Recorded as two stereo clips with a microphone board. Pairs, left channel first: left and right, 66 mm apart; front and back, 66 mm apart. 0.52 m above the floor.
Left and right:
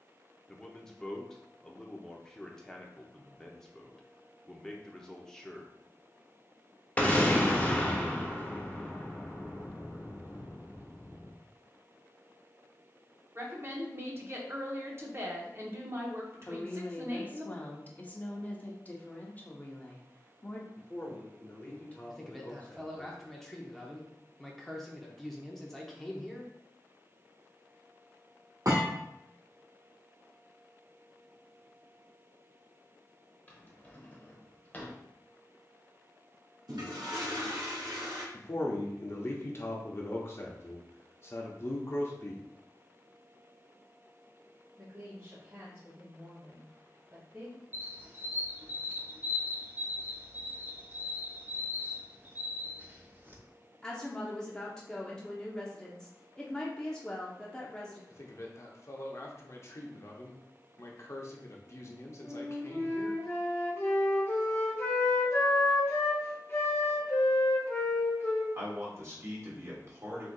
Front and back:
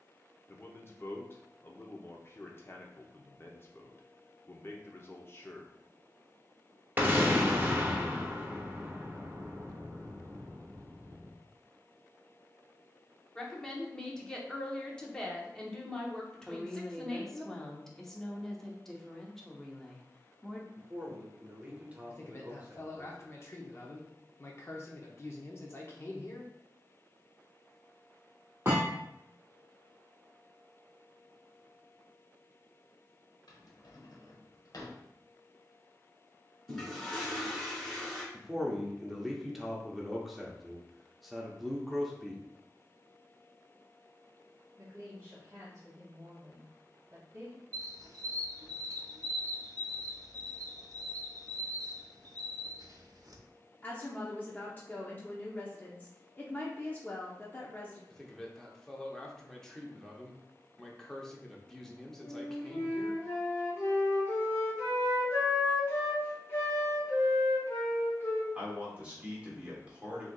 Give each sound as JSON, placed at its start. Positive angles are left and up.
{"t": 0.5, "sound": "a man speaking", "azimuth_deg": 15, "distance_m": 0.8}
{"t": 7.0, "sound": "an explosion", "azimuth_deg": 140, "distance_m": 0.9}
{"t": 13.3, "sound": "a woman speaking", "azimuth_deg": -70, "distance_m": 1.0}
{"t": 16.5, "sound": "a woman speaking", "azimuth_deg": 75, "distance_m": 0.8}
{"t": 20.8, "sound": "a man speaking", "azimuth_deg": 130, "distance_m": 1.2}
{"t": 22.1, "sound": "a man speaking", "azimuth_deg": 5, "distance_m": 0.8}
{"t": 28.6, "sound": "a thud", "azimuth_deg": -120, "distance_m": 1.9}
{"t": 33.5, "sound": "a drawer", "azimuth_deg": 25, "distance_m": 1.0}
{"t": 36.7, "sound": "a toilet flushing", "azimuth_deg": -85, "distance_m": 2.0}
{"t": 38.3, "sound": "a man speaking", "azimuth_deg": 90, "distance_m": 0.8}
{"t": 44.8, "sound": "a woman speaking", "azimuth_deg": -140, "distance_m": 2.0}
{"t": 47.7, "sound": "a squeak", "azimuth_deg": -150, "distance_m": 0.6}
{"t": 53.8, "sound": "a woman speaking", "azimuth_deg": 25, "distance_m": 0.8}
{"t": 58.1, "sound": "a man speaking", "azimuth_deg": 80, "distance_m": 0.9}
{"t": 62.2, "sound": "a flute", "azimuth_deg": 45, "distance_m": 1.5}
{"t": 68.5, "sound": "a man speaking", "azimuth_deg": -115, "distance_m": 1.6}